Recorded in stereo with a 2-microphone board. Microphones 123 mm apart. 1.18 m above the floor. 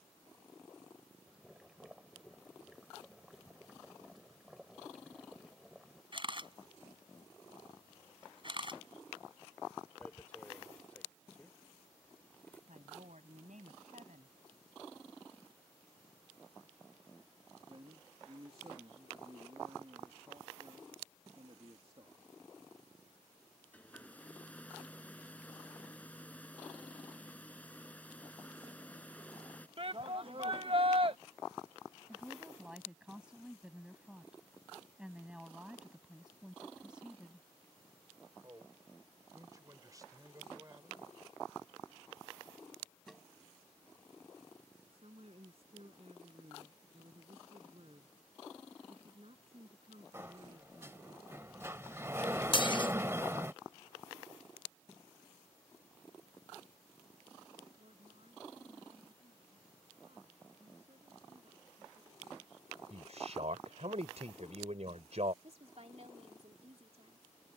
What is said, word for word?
Light had constantly been in their front, and they now arrived at the place whence it proceeded. Oh, don't you understand us, Adam? Somewhere in the still air of the room, there was a whispered word, which did not seem to come from Shark, how many teeth have you in your jaw? This was by no means an easy task.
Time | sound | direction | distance
1.3 | boiling | 5° right (ahead or behind) | ?
6.1 | a camera shutter | 45° right (ahead or behind) | ?
10.0 | tearing paper | 10° left (ahead or behind) | ?
12.7 | a woman speaking | 80° right | ?
17.7 | a man speaking | 50° right (ahead or behind) | ?
23.7 | a hair dryer | 10° left (ahead or behind) | ?
29.8 | a shout | 45° right (ahead or behind) | ?
32.1 | a woman speaking | 10° right (ahead or behind) | ?
38.4 | a man speaking | 30° right (ahead or behind) | ?
43.1 | a cowbell | 5° left (ahead or behind) | ?
44.9 | a woman speaking | 55° right (ahead or behind) | ?
50.1 | a sliding door | 20° right (ahead or behind) | ?
52.5 | dishes clattering | 40° left (ahead or behind) | ?
57.8 | a woman speaking | 60° right (ahead or behind) | ?
62.9 | a man speaking | 60° right (ahead or behind) | ?
65.4 | a woman speaking | 60° right (ahead or behind) | ?